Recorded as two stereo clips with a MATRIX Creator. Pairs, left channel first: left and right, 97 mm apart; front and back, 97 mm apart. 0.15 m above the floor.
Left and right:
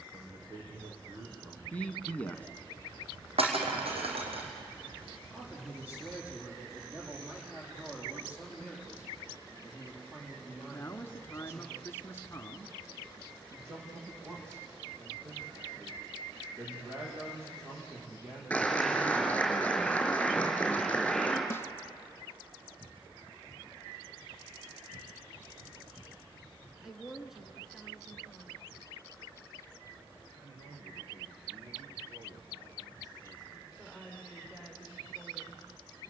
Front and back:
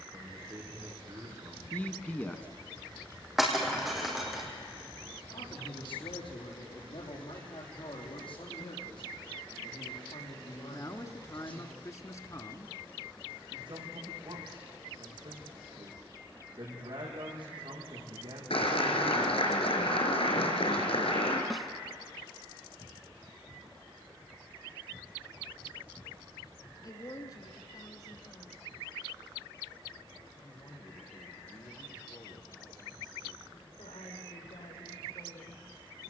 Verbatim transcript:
E T F. Often he would swear to her that the devil might have power to work some miracle, and he would find it beyond. Now is the time of Christmas come. He jumped up at once on Christmas Day, then dragged out his trunk and began to... I warned you a thousand times.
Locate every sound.
0.1 s a man speaking: 135° right, 5.5 m; by 1.6 s 120° right, 6.5 m
1.7 s a man speaking: 40° left, 1.0 m
3.4 s breaking glass: 90° right, 4 m
5.3 s a man speaking: 15° right, 6.5 m
10.7 s a man speaking: 35° left, 1.4 m
13.5 s a man speaking: 150° right, 7.5 m
18.5 s a clap: 15° left, 4.5 m
21.5 s a snare drum: 90° left, 0.6 m
26.8 s a woman speaking: 5° right, 2 m
30.4 s a man speaking: 40° right, 2.5 m
33.8 s a woman speaking: 10° right, 8.5 m